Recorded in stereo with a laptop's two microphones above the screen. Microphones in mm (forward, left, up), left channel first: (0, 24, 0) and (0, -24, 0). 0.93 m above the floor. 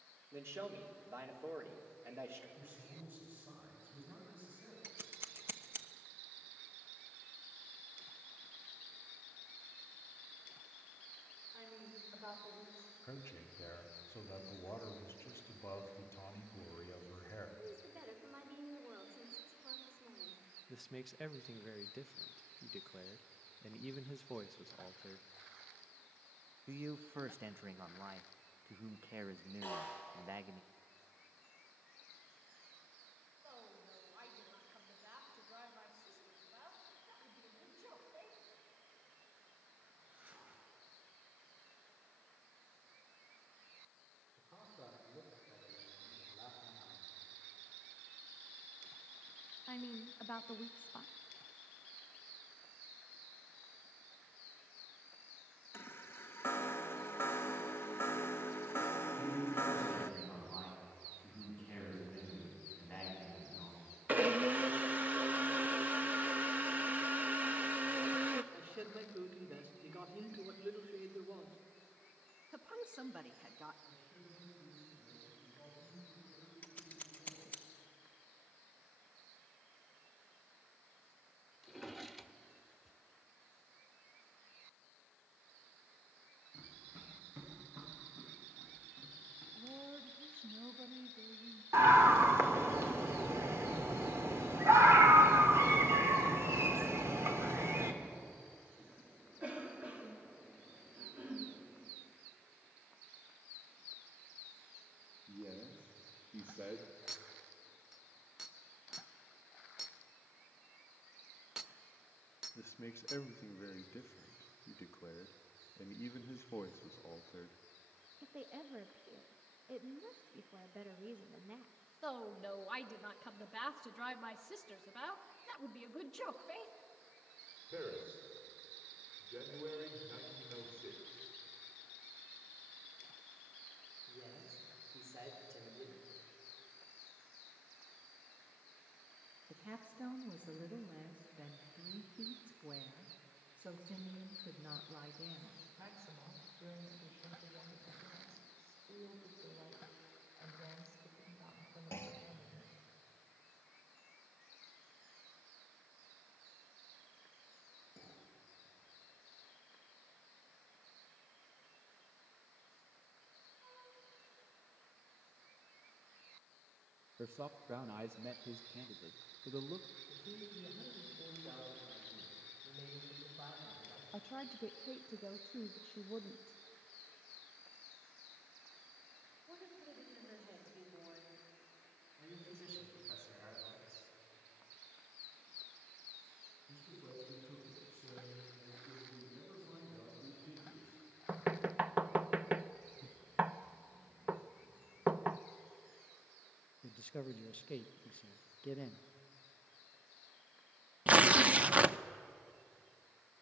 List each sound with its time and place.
0.3 s a man speaking: 60° right (ahead or behind), 3 m
2.6 s a man speaking: 45° right (ahead or behind), 6 m
4.8 s scissors: 50° right (ahead or behind), 1.0 m
11.5 s a woman speaking: 60° right (ahead or behind), 4 m
13.0 s a man speaking: 65° left (ahead or behind), 1.8 m
17.6 s a woman speaking: 40° right (ahead or behind), 3 m
20.7 s a man speaking: 5° left (ahead or behind), 0.6 m
26.7 s a man speaking: 50° right (ahead or behind), 0.7 m
29.6 s a snare drum: 45° left (ahead or behind), 5.5 m
33.4 s a woman speaking: 70° right (ahead or behind), 5 m
39.8 s a zipper: 40° right (ahead or behind), 7 m
44.4 s a man speaking: 20° right (ahead or behind), 3 m
49.7 s a woman speaking: 40° left (ahead or behind), 0.7 m
55.7 s a chime: 50° left (ahead or behind), 0.6 m
59.1 s a man speaking: 10° left (ahead or behind), 8.5 m
64.1 s a blender: 35° right (ahead or behind), 1.1 m
68.5 s a man speaking: 40° right (ahead or behind), 2.5 m
72.5 s a woman speaking: 20° right (ahead or behind), 1.2 m
73.8 s a man speaking: 20° left (ahead or behind), 5.5 m
76.6 s scissors: 30° left (ahead or behind), 1.1 m
81.6 s a drawer: centre (ahead or behind), 1.2 m
86.5 s running footsteps: 60° right (ahead or behind), 7.5 m; by 89.5 s 55° right (ahead or behind), 9 m
89.5 s a woman speaking: 45° right (ahead or behind), 1.2 m
91.7 s a scream: 70° right (ahead or behind), 2.5 m
98.8 s a cough: 30° right (ahead or behind), 2 m
105.3 s a man speaking: 35° right (ahead or behind), 1.7 m
107.1 s a clink: 10° right (ahead or behind), 1.4 m
112.5 s a man speaking: 65° left (ahead or behind), 0.8 m
118.2 s a woman speaking: 30° right (ahead or behind), 1.0 m
122.0 s a woman speaking: 5° left (ahead or behind), 1.0 m
127.7 s a man speaking: 45° right (ahead or behind), 3.5 m
134.1 s a man speaking: 70° right (ahead or behind), 3.5 m
139.5 s a woman speaking: 35° right (ahead or behind), 1.1 m
145.8 s a woman speaking: 80° right, 3 m
151.9 s a clunk: 55° left (ahead or behind), 1.0 m
158.0 s dishes clattering: 5° left (ahead or behind), 9.5 m
163.6 s a flute: 85° right, 6.5 m
167.2 s a man speaking: 55° right (ahead or behind), 0.6 m
170.1 s a man speaking: 65° right (ahead or behind), 4 m
174.1 s a woman speaking: 15° left (ahead or behind), 0.5 m
179.5 s a woman speaking: 50° right (ahead or behind), 4 m
182.2 s a man speaking: 55° right (ahead or behind), 7 m
186.7 s a man speaking: 65° right (ahead or behind), 7.5 m
191.3 s knocking: 30° right (ahead or behind), 0.6 m
196.8 s a man speaking: 30° left (ahead or behind), 0.6 m
201.1 s tearing paper: 30° right (ahead or behind), 0.5 m